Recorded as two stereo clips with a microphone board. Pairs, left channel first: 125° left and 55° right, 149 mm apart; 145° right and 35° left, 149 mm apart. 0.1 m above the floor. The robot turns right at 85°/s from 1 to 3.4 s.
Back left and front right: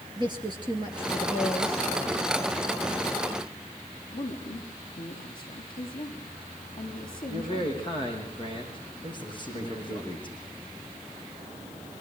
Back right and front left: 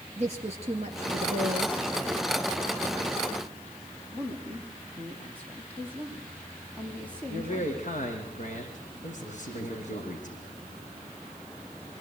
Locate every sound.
0.2 s a woman speaking: straight ahead, 2.5 m; by 1.9 s 75° left, 2.5 m
4.1 s a woman speaking: 135° left, 5.5 m
7.3 s a man speaking: straight behind, 7.5 m
9.0 s a man speaking: 175° right, 8 m